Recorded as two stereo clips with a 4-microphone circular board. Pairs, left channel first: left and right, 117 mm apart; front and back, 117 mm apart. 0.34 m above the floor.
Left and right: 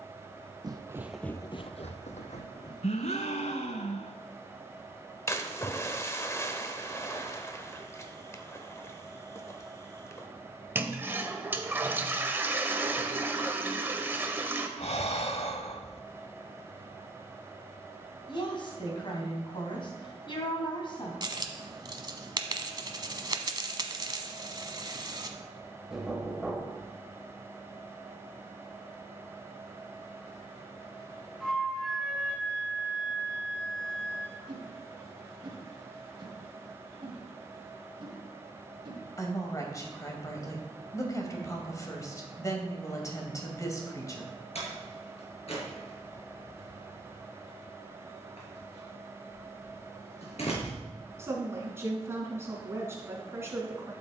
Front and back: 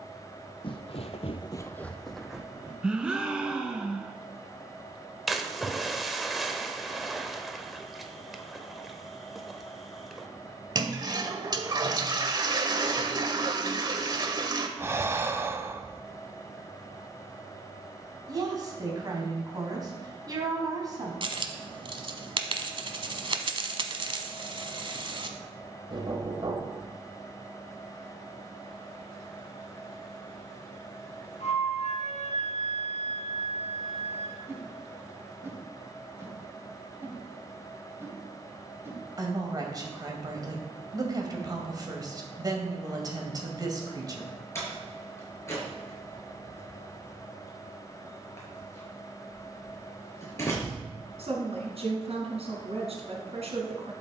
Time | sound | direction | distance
0.6 | footsteps | 40° right | 1.0 m
2.8 | a gasp | 100° left | 0.9 m
5.3 | a splash | 90° left | 1.0 m
10.8 | a toilet flushing | 150° right | 0.9 m
14.8 | breathing | 115° left | 0.7 m
18.3 | a woman speaking | 130° left | 2.5 m
21.2 | a dropped coin | 140° right | 1.0 m
25.9 | knocking | 175° right | 1.1 m
31.4 | a flute | 5° left | 2.5 m
34.5 | a whoosh | 120° right | 1.8 m
39.2 | a woman speaking | 140° left | 2 m
44.5 | a door slam | 65° left | 4 m
51.2 | a woman speaking | 155° right | 3 m